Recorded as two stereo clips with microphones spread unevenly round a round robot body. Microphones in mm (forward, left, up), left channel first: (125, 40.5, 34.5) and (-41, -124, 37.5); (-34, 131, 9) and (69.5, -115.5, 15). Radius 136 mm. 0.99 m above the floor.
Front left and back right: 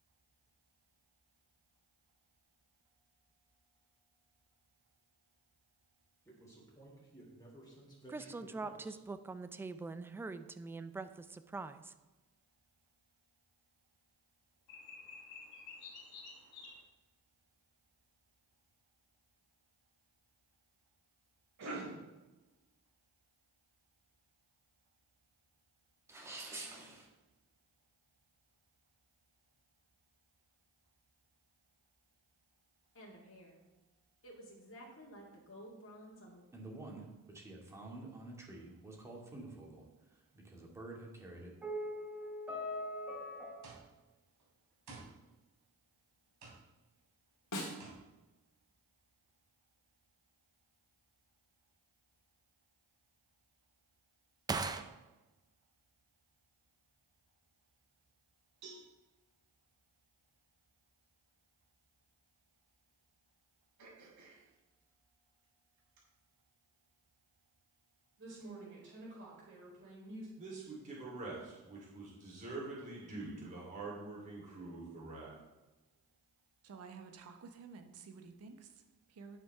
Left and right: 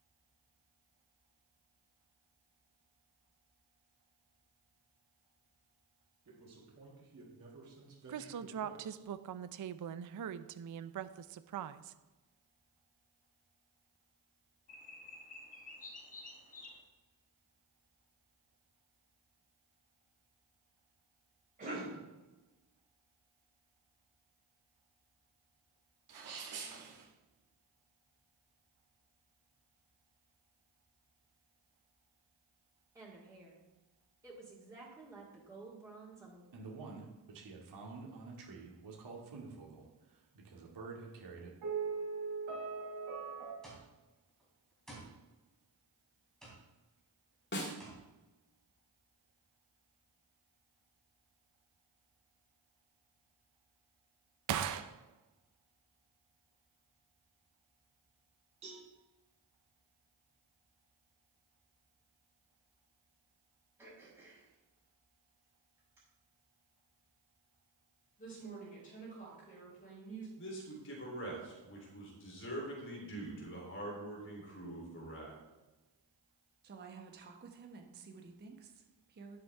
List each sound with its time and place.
6.2 s a man speaking: 35° right, 4 m; by 9.0 s 20° right, 2.5 m
8.1 s a woman speaking: 55° right, 0.6 m
14.7 s a bird: 55° left, 2 m
21.6 s a cough: 130° right, 5 m
26.1 s a sneeze: 55° right, 4 m
33.0 s a woman speaking: 10° left, 2 m
36.5 s a man speaking: 55° right, 2.5 m
41.6 s a piano: 50° right, 4 m
43.6 s an alarm clock: 160° right, 3.5 m
47.5 s a snare drum: 60° left, 2.0 m
54.5 s a gunshot: 60° right, 0.8 m
58.6 s a cowbell: 135° right, 5 m
63.8 s throat clearing: 150° right, 5.5 m
68.2 s a woman speaking: 175° left, 5.5 m
70.4 s a man speaking: 160° left, 3 m
76.6 s a woman speaking: 125° right, 1.3 m